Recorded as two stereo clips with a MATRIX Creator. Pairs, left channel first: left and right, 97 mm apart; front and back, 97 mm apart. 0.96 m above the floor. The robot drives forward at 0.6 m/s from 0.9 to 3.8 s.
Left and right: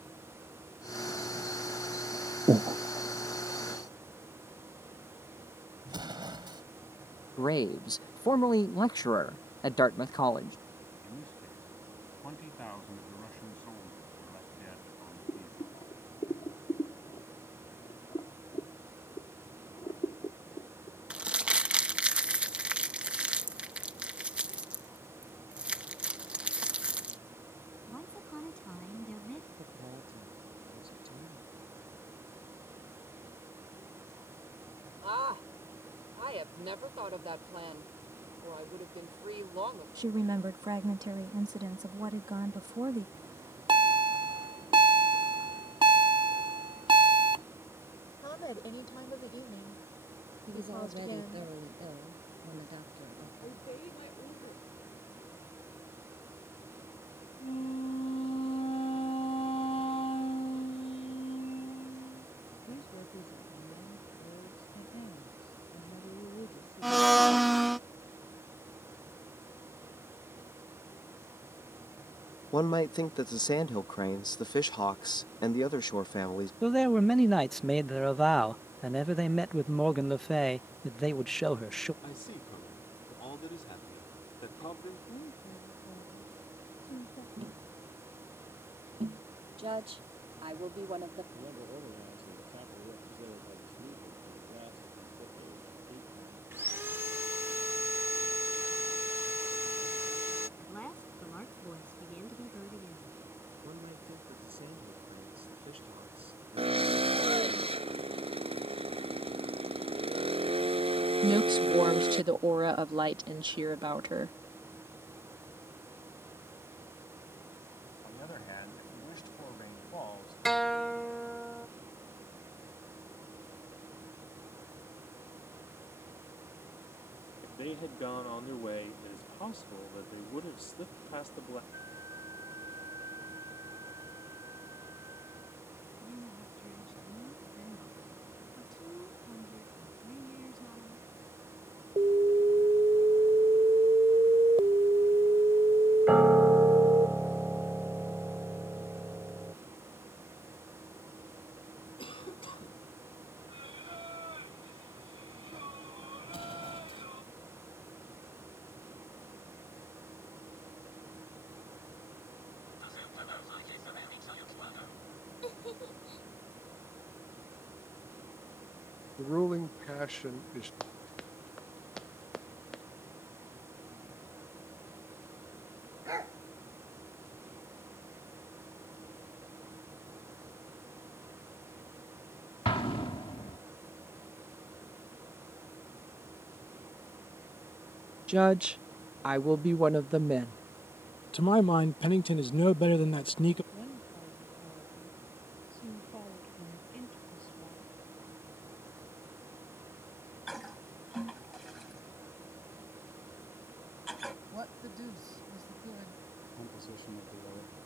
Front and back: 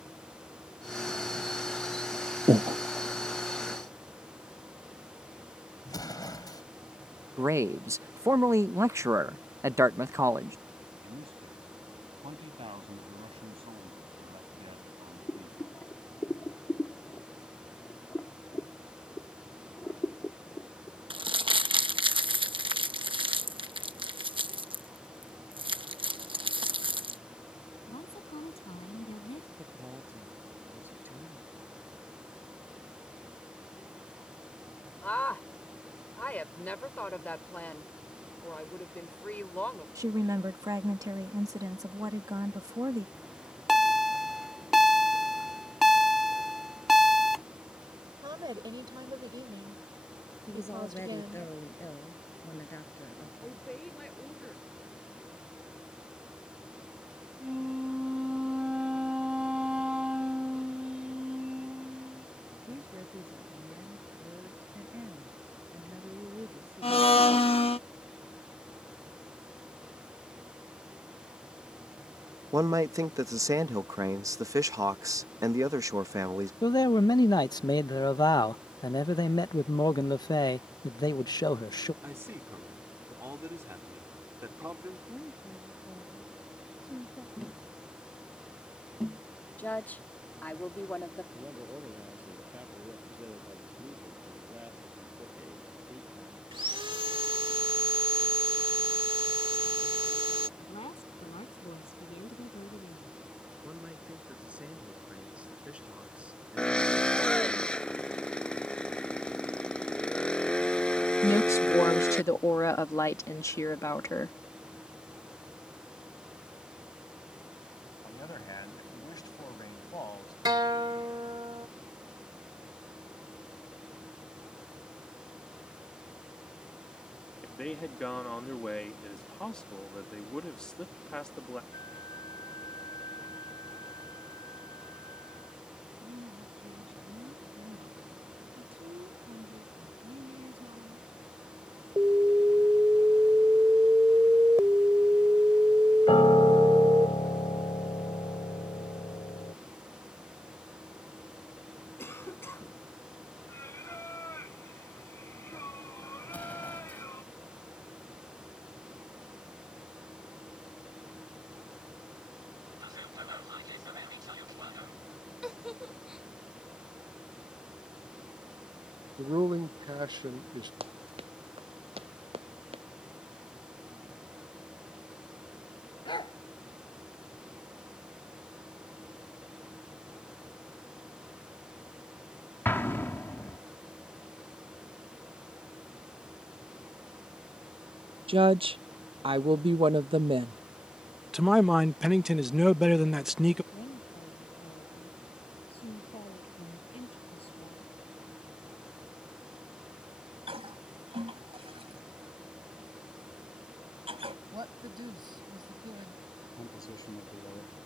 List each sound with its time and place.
2.5 s breathing: 140° right; by 2.8 s 145° right
5.8 s an explosion: 50° right
7.4 s a man speaking: 125° left
11.0 s a man speaking: 165° left
15.3 s boiling: 65° left
21.1 s crumpling: 165° right
27.9 s a woman speaking: 10° left
29.6 s a woman speaking: 110° right
35.0 s a woman speaking: 75° right
40.0 s a woman speaking: 130° right
43.1 s a bell: 95° right
48.2 s a woman speaking: 135° left
50.5 s a woman speaking: 65° right
53.4 s a woman speaking: 85° left
57.4 s a flute: 100° left
62.7 s a woman speaking: 110° left
66.8 s a blender: straight ahead
72.5 s a man speaking: 125° left
76.6 s a man speaking: 5° left
82.0 s a man speaking: 115° left
85.1 s a woman speaking: 95° left
87.4 s tapping: 90° right
89.6 s a woman speaking: 75° right
91.3 s a man speaking: 105° right
96.5 s sawing: 155° right
100.6 s a woman speaking: 15° left
103.6 s a man speaking: 100° right
106.6 s a drill: 80° right
111.2 s a woman speaking: 55° right
118.0 s a man speaking: 50° left
120.5 s a guitar: 175° left
127.4 s a man speaking: 80° left
131.7 s a flute: 40° right
136.0 s a woman speaking: 175° left
142.0 s an alarm: 120° right
146.1 s a piano: 15° right
152.0 s a cough: 65° left
153.5 s singing: 65° right
156.2 s an explosion: 75° left
162.8 s whispering: 135° left
165.4 s a giggle: 95° left
169.2 s a man speaking: 175° left
170.8 s running footsteps: 170° left; by 172.8 s 175° left
176.1 s a dog barking: 35° right
182.7 s an explosion: 65° left
188.3 s a woman speaking: 170° right
191.3 s a man speaking: 95° left
193.7 s a woman speaking: 10° left
200.5 s a toilet flushing: straight behind
204.5 s a woman speaking: 140° right
206.6 s a man speaking: 50° left